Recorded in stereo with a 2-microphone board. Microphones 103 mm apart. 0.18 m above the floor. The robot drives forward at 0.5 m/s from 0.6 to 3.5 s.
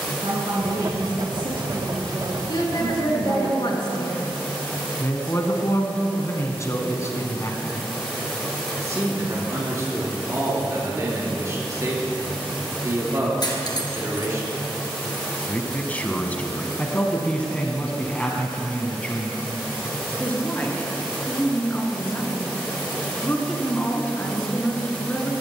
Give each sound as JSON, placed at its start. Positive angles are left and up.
{"t": 0.2, "sound": "a woman speaking", "side_deg": -55, "distance_m": 2.0}
{"t": 2.5, "sound": "a woman speaking", "side_deg": 45, "distance_m": 2.5}
{"t": 5.0, "sound": "a man speaking", "side_deg": 35, "distance_m": 1.6}
{"t": 8.8, "sound": "a man speaking", "side_deg": -35, "distance_m": 4.0}
{"t": 13.4, "sound": "cutlery clinking", "side_deg": 45, "distance_m": 2.0}
{"t": 15.5, "sound": "a man speaking", "side_deg": 15, "distance_m": 1.1}
{"t": 16.8, "sound": "a man speaking", "side_deg": 15, "distance_m": 1.2}
{"t": 20.2, "sound": "a woman speaking", "side_deg": 20, "distance_m": 1.9}